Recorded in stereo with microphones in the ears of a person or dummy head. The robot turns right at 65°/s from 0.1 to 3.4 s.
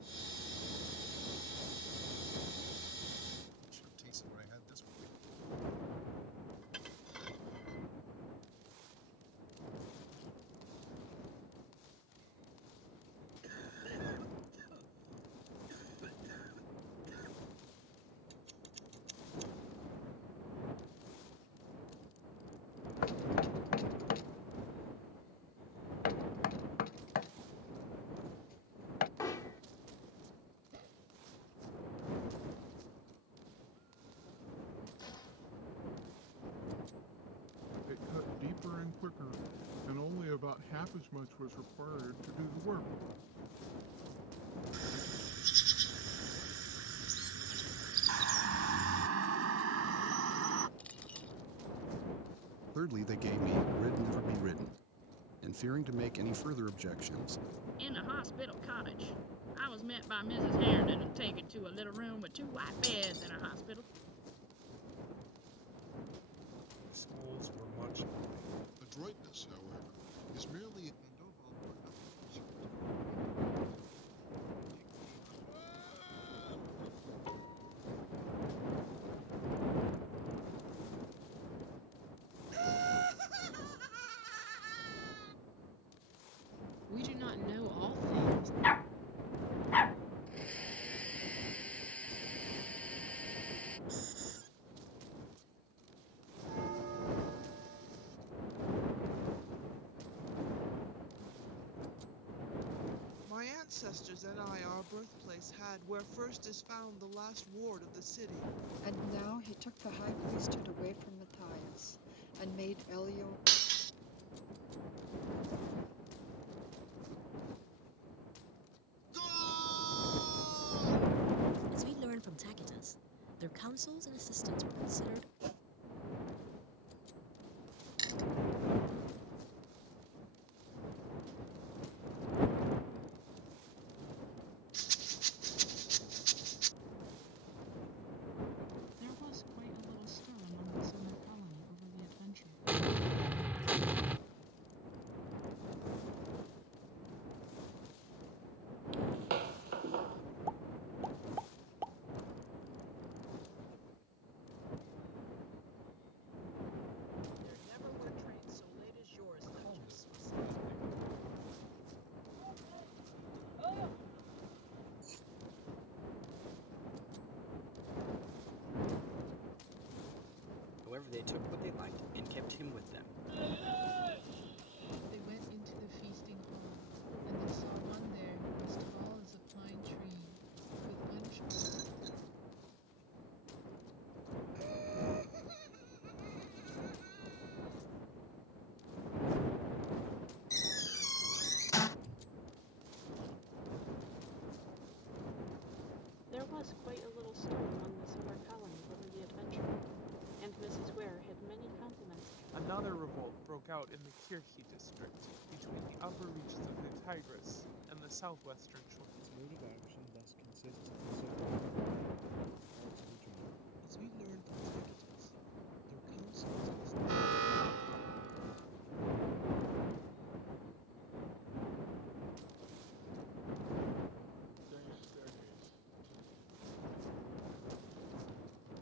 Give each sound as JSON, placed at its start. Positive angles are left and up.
{"t": 3.7, "sound": "a man speaking", "side_deg": -85}
{"t": 6.6, "sound": "dishes clattering", "side_deg": -5}
{"t": 13.4, "sound": "a cough", "side_deg": -45}
{"t": 18.3, "sound": "scissors", "side_deg": -30}
{"t": 23.0, "sound": "knocking", "side_deg": 45}
{"t": 29.2, "sound": "hammering", "side_deg": 20}
{"t": 30.7, "sound": "a whoosh", "side_deg": -50}
{"t": 35.0, "sound": "a gunshot", "side_deg": 20}
{"t": 37.9, "sound": "a man speaking", "side_deg": -80}
{"t": 44.7, "sound": "a bird", "side_deg": -80}
{"t": 48.1, "sound": "a siren", "side_deg": -70}
{"t": 50.8, "sound": "a clink", "side_deg": 10}
{"t": 52.8, "sound": "a man speaking", "side_deg": -75}
{"t": 57.8, "sound": "a woman speaking", "side_deg": -5}
{"t": 62.8, "sound": "cutlery clinking", "side_deg": 20}
{"t": 66.9, "sound": "a man speaking", "side_deg": -10}
{"t": 68.8, "sound": "a man speaking", "side_deg": 0}
{"t": 71.0, "sound": "a man speaking", "side_deg": -60}
{"t": 75.4, "sound": "crying", "side_deg": 35}
{"t": 77.3, "sound": "a piano", "side_deg": 35}
{"t": 82.5, "sound": "laughter", "side_deg": -55}
{"t": 86.9, "sound": "a woman speaking", "side_deg": -60}
{"t": 88.6, "sound": "a dog barking", "side_deg": 10}
{"t": 90.3, "sound": "a blender", "side_deg": 10}
{"t": 93.9, "sound": "a hiss", "side_deg": -65}
{"t": 96.5, "sound": "a bell", "side_deg": -50}
{"t": 103.3, "sound": "a woman speaking", "side_deg": -65}
{"t": 108.8, "sound": "a woman speaking", "side_deg": 45}
{"t": 113.5, "sound": "breaking glass", "side_deg": -50}
{"t": 119.1, "sound": "a shout", "side_deg": -80}
{"t": 121.7, "sound": "a woman speaking", "side_deg": -70}
{"t": 125.4, "sound": "a whoosh", "side_deg": -75}
{"t": 128.0, "sound": "chewing", "side_deg": -20}
{"t": 134.7, "sound": "a rattle", "side_deg": -75}
{"t": 139.0, "sound": "a woman speaking", "side_deg": -60}
{"t": 142.7, "sound": "an explosion", "side_deg": -5}
{"t": 148.9, "sound": "footsteps", "side_deg": -40}
{"t": 150.5, "sound": "a pop", "side_deg": -10}
{"t": 157.4, "sound": "a woman speaking", "side_deg": -85}
{"t": 159.4, "sound": "a man speaking", "side_deg": -70}
{"t": 162.3, "sound": "a shout", "side_deg": -35}
{"t": 165.0, "sound": "writing", "side_deg": -85}
{"t": 170.8, "sound": "a man speaking", "side_deg": -15}
{"t": 173.3, "sound": "singing", "side_deg": -35}
{"t": 175.1, "sound": "a woman speaking", "side_deg": -60}
{"t": 181.5, "sound": "breaking glass", "side_deg": -80}
{"t": 184.6, "sound": "laughter", "side_deg": -45}
{"t": 190.5, "sound": "a door slam", "side_deg": 15}
{"t": 192.1, "sound": "a cupboard door", "side_deg": -35}
{"t": 196.3, "sound": "a woman speaking", "side_deg": -5}
{"t": 202.5, "sound": "a woman speaking", "side_deg": -15}
{"t": 209.2, "sound": "a man speaking", "side_deg": -40}
{"t": 213.8, "sound": "a woman speaking", "side_deg": -60}
{"t": 217.1, "sound": "an alarm", "side_deg": -85}
{"t": 224.7, "sound": "footsteps", "side_deg": -70}